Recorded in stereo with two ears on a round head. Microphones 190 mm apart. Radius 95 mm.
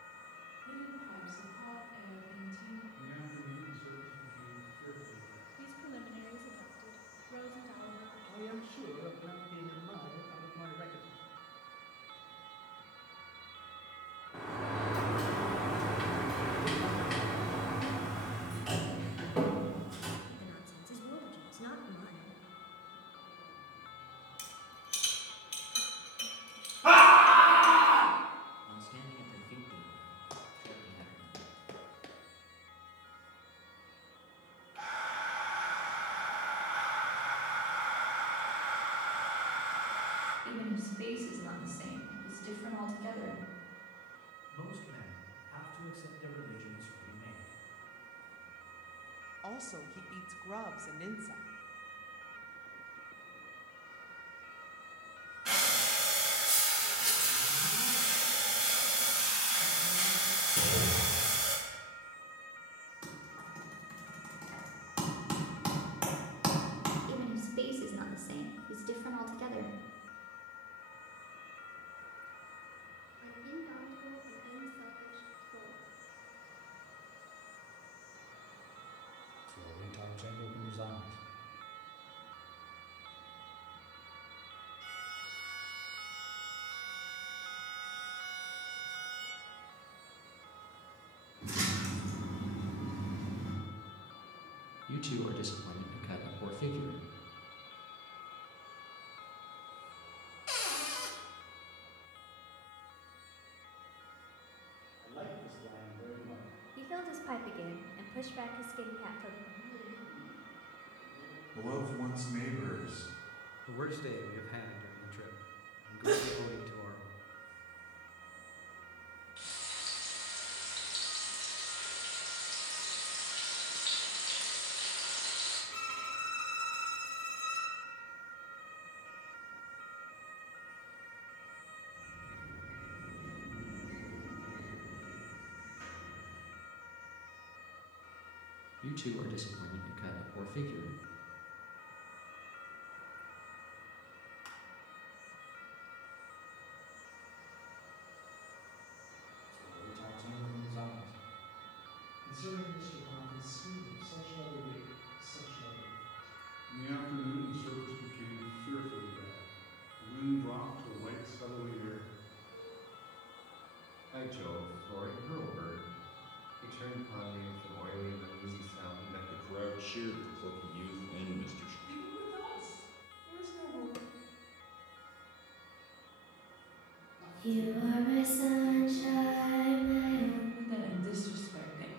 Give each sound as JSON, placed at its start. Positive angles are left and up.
{"t": 0.7, "sound": "a woman speaking", "side_deg": 80, "distance_m": 2.5}
{"t": 2.9, "sound": "a man speaking", "side_deg": 70, "distance_m": 2.0}
{"t": 5.6, "sound": "a woman speaking", "side_deg": 50, "distance_m": 0.7}
{"t": 8.3, "sound": "a man speaking", "side_deg": 5, "distance_m": 1.3}
{"t": 14.3, "sound": "a sliding door", "side_deg": 0, "distance_m": 0.8}
{"t": 20.3, "sound": "a woman speaking", "side_deg": 65, "distance_m": 0.7}
{"t": 24.4, "sound": "a rattle", "side_deg": 25, "distance_m": 1.6}
{"t": 26.8, "sound": "a scream", "side_deg": -5, "distance_m": 2.5}
{"t": 28.7, "sound": "a man speaking", "side_deg": 35, "distance_m": 0.9}
{"t": 30.3, "sound": "running footsteps", "side_deg": 25, "distance_m": 1.7}
{"t": 34.8, "sound": "breathing", "side_deg": -5, "distance_m": 1.6}
{"t": 40.5, "sound": "a woman speaking", "side_deg": -10, "distance_m": 3.0}
{"t": 44.5, "sound": "a man speaking", "side_deg": 70, "distance_m": 2.0}
{"t": 49.4, "sound": "a woman speaking", "side_deg": 0, "distance_m": 0.5}
{"t": 55.5, "sound": "breathing", "side_deg": -5, "distance_m": 1.8}
{"t": 60.6, "sound": "a clunk", "side_deg": 40, "distance_m": 2.0}
{"t": 63.0, "sound": "typing on a keyboard", "side_deg": -5, "distance_m": 1.6}
{"t": 67.1, "sound": "a woman speaking", "side_deg": -55, "distance_m": 0.6}
{"t": 73.2, "sound": "a woman speaking", "side_deg": -45, "distance_m": 0.7}
{"t": 79.5, "sound": "a man speaking", "side_deg": -35, "distance_m": 0.8}
{"t": 84.8, "sound": "a violin", "side_deg": -35, "distance_m": 1.0}
{"t": 91.4, "sound": "a splash", "side_deg": -15, "distance_m": 2.5}
{"t": 94.9, "sound": "a man speaking", "side_deg": 80, "distance_m": 0.9}
{"t": 100.5, "sound": "a cupboard door", "side_deg": 70, "distance_m": 0.9}
{"t": 105.0, "sound": "a man speaking", "side_deg": 15, "distance_m": 3.0}
{"t": 106.8, "sound": "a woman speaking", "side_deg": -15, "distance_m": 0.9}
{"t": 109.5, "sound": "a man speaking", "side_deg": -25, "distance_m": 3.0}
{"t": 111.5, "sound": "a man speaking", "side_deg": 5, "distance_m": 1.7}
{"t": 113.7, "sound": "a man speaking", "side_deg": 70, "distance_m": 0.7}
{"t": 116.0, "sound": "a sneeze", "side_deg": -60, "distance_m": 0.5}
{"t": 119.4, "sound": "frying", "side_deg": 20, "distance_m": 1.8}
{"t": 125.7, "sound": "a violin", "side_deg": 10, "distance_m": 2.0}
{"t": 131.9, "sound": "a sliding door", "side_deg": -10, "distance_m": 2.0}
{"t": 138.8, "sound": "a man speaking", "side_deg": 55, "distance_m": 0.9}
{"t": 144.4, "sound": "crushing", "side_deg": 70, "distance_m": 1.2}
{"t": 149.5, "sound": "a man speaking", "side_deg": 15, "distance_m": 2.5}
{"t": 152.2, "sound": "a man speaking", "side_deg": 20, "distance_m": 3.0}
{"t": 156.7, "sound": "a man speaking", "side_deg": 35, "distance_m": 1.1}
{"t": 162.5, "sound": "a piano", "side_deg": 30, "distance_m": 3.5}
{"t": 164.1, "sound": "a man speaking", "side_deg": -20, "distance_m": 1.8}
{"t": 169.3, "sound": "a man speaking", "side_deg": 35, "distance_m": 1.0}
{"t": 171.9, "sound": "a woman speaking", "side_deg": -5, "distance_m": 3.5}
{"t": 173.9, "sound": "a snare drum", "side_deg": 70, "distance_m": 0.7}
{"t": 177.2, "sound": "singing", "side_deg": 20, "distance_m": 3.5}
{"t": 180.6, "sound": "a woman speaking", "side_deg": -15, "distance_m": 1.9}